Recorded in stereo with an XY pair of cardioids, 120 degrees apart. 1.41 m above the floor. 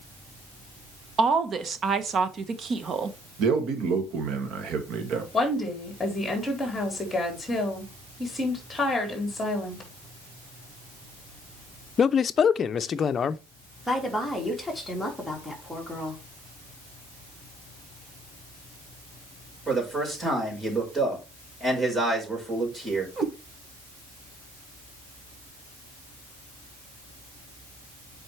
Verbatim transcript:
All this I saw through the keyhole. There'll be local men, I have no doubt. One day, as he entered the house at Gad's Hill, he seemed tired and silent. Nobly spoken, Mister Glenarm. By the by, you touched him up about that poor girl. For the first time, he looked up, and his eyes were full of tears.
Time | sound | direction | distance
1.2 | a woman speaking | 45° right | 1.1 m
3.4 | a man speaking | 70° right | 2 m
5.3 | a woman speaking | 15° left | 4.5 m
12.0 | a man speaking | 40° left | 0.6 m
13.9 | a woman speaking | straight ahead | 3 m
19.7 | a man speaking | 15° right | 5 m
23.2 | a cat meowing | 35° right | 4 m